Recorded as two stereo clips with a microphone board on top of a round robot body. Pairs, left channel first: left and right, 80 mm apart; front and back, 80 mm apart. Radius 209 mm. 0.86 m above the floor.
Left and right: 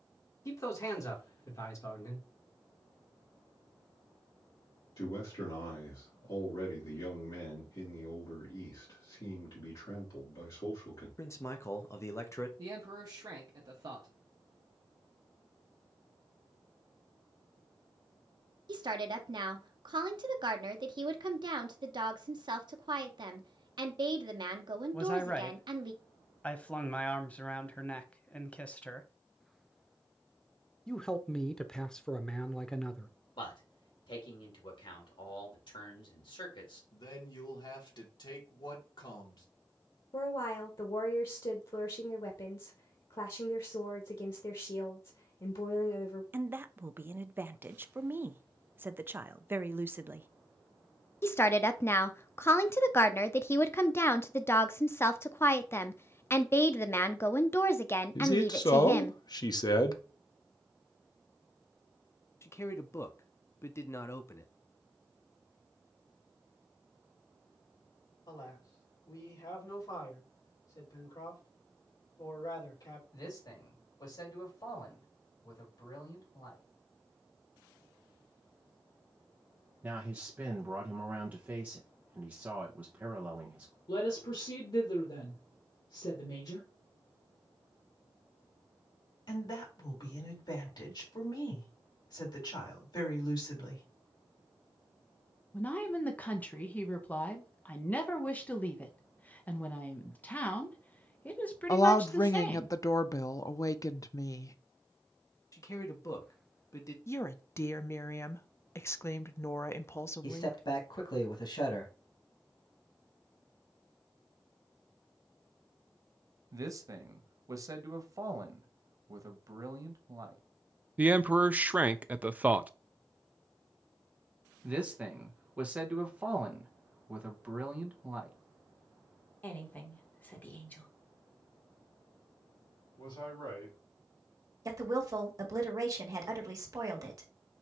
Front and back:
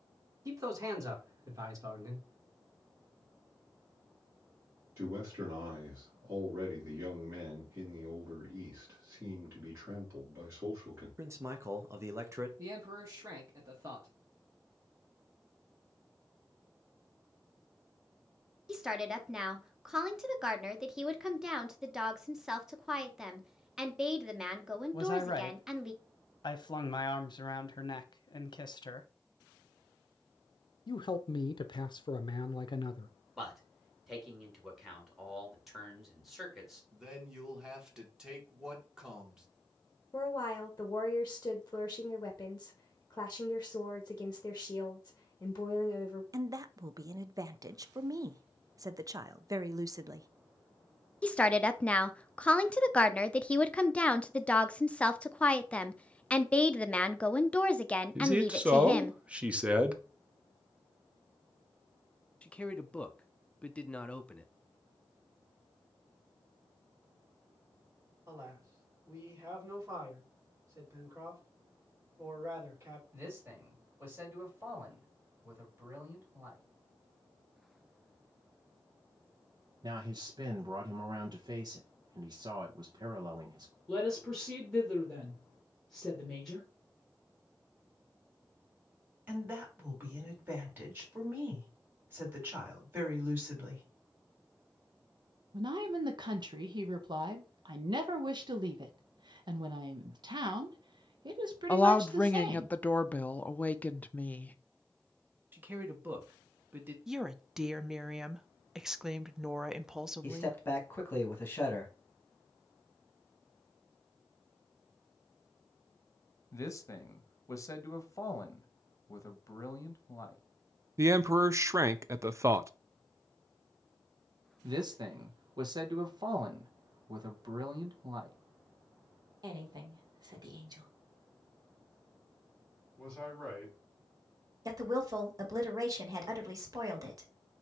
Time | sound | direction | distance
0.5 | a man speaking | 135° left | 1.9 m
5.0 | a man speaking | 120° left | 2 m
11.2 | a man speaking | 135° left | 0.9 m
12.6 | a man speaking | 130° right | 1.1 m
18.7 | a woman speaking | 95° right | 1.1 m
24.9 | a man speaking | 15° left | 0.9 m
30.9 | a man speaking | 10° left | 0.6 m
33.4 | a man speaking | 90° left | 2 m
36.9 | a man speaking | 100° left | 2 m
40.1 | a woman speaking | 65° left | 1.0 m
46.3 | a woman speaking | 150° right | 0.6 m
51.2 | a woman speaking | 65° left | 0.7 m
58.1 | a man speaking | 105° left | 0.9 m
62.4 | a man speaking | 65° left | 0.7 m
68.3 | a man speaking | 120° left | 2.5 m
73.1 | a man speaking | 120° left | 3 m
79.8 | a man speaking | 160° right | 1.1 m
83.9 | a woman speaking | 85° left | 1.5 m
89.3 | a woman speaking | 115° left | 3 m
95.5 | a woman speaking | 160° left | 0.9 m
101.7 | a woman speaking | 65° left | 0.6 m
105.5 | a man speaking | 120° left | 1.3 m
107.1 | a woman speaking | 100° left | 0.7 m
110.2 | a man speaking | 65° left | 1.4 m
116.5 | a man speaking | 50° right | 1.0 m
121.0 | a man speaking | 150° right | 0.6 m
124.6 | a man speaking | 160° right | 1.1 m
129.4 | a woman speaking | 155° left | 1.7 m
133.0 | a man speaking | 80° left | 2.5 m
134.7 | a woman speaking | 135° right | 1.7 m